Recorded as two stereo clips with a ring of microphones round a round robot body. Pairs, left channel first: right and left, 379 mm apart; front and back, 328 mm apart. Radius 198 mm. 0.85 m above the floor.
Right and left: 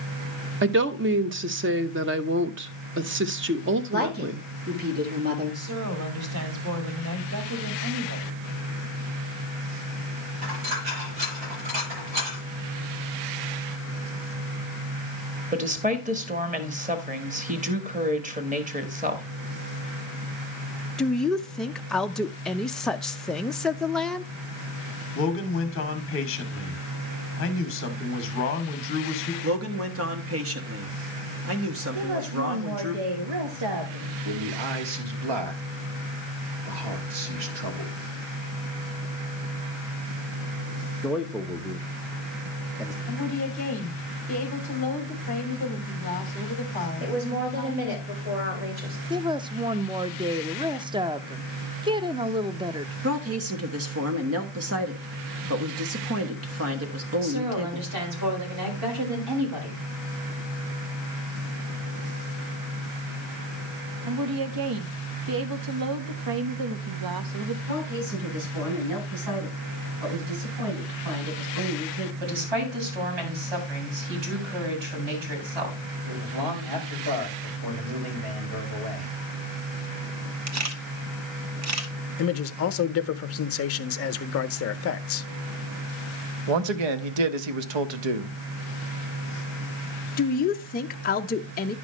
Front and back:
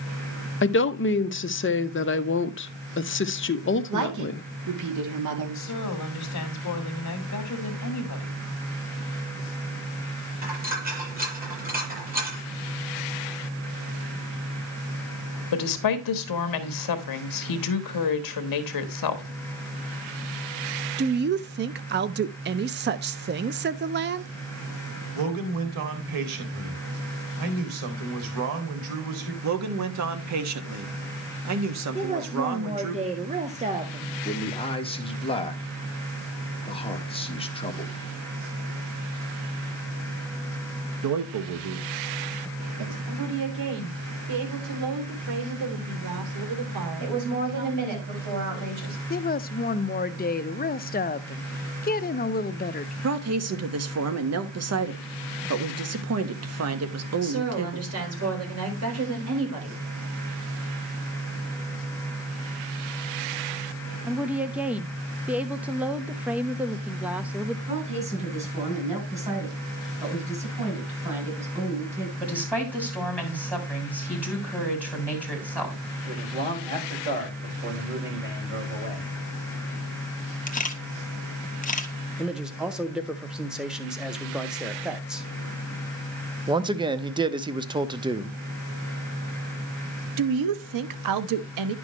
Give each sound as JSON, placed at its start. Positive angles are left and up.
{"t": 0.6, "sound": "a woman speaking", "azimuth_deg": 40, "distance_m": 0.8}
{"t": 3.9, "sound": "a woman speaking", "azimuth_deg": 155, "distance_m": 2.5}
{"t": 5.5, "sound": "a woman speaking", "azimuth_deg": 40, "distance_m": 1.9}
{"t": 10.4, "sound": "a dropped coin", "azimuth_deg": 115, "distance_m": 8.5}
{"t": 15.5, "sound": "a woman speaking", "azimuth_deg": 20, "distance_m": 1.4}
{"t": 21.0, "sound": "a woman speaking", "azimuth_deg": -175, "distance_m": 0.5}
{"t": 25.1, "sound": "a man speaking", "azimuth_deg": -150, "distance_m": 2.0}
{"t": 29.4, "sound": "a man speaking", "azimuth_deg": 145, "distance_m": 1.5}
{"t": 31.9, "sound": "a woman speaking", "azimuth_deg": 110, "distance_m": 1.4}
{"t": 34.2, "sound": "a man speaking", "azimuth_deg": 75, "distance_m": 1.7}
{"t": 41.0, "sound": "a man speaking", "azimuth_deg": 180, "distance_m": 0.8}
{"t": 43.0, "sound": "a woman speaking", "azimuth_deg": -160, "distance_m": 3.0}
{"t": 47.0, "sound": "a woman speaking", "azimuth_deg": 150, "distance_m": 5.5}
{"t": 49.1, "sound": "a woman speaking", "azimuth_deg": 25, "distance_m": 0.6}
{"t": 53.0, "sound": "a woman speaking", "azimuth_deg": 140, "distance_m": 1.3}
{"t": 57.2, "sound": "a woman speaking", "azimuth_deg": 135, "distance_m": 4.5}
{"t": 64.0, "sound": "a woman speaking", "azimuth_deg": 95, "distance_m": 1.1}
{"t": 67.7, "sound": "a woman speaking", "azimuth_deg": 110, "distance_m": 8.0}
{"t": 72.2, "sound": "a woman speaking", "azimuth_deg": 95, "distance_m": 4.0}
{"t": 76.0, "sound": "a man speaking", "azimuth_deg": 125, "distance_m": 4.5}
{"t": 80.5, "sound": "a camera shutter", "azimuth_deg": 60, "distance_m": 1.4}
{"t": 82.2, "sound": "a man speaking", "azimuth_deg": -95, "distance_m": 0.7}
{"t": 86.5, "sound": "a man speaking", "azimuth_deg": 105, "distance_m": 1.0}
{"t": 90.2, "sound": "a woman speaking", "azimuth_deg": -155, "distance_m": 0.7}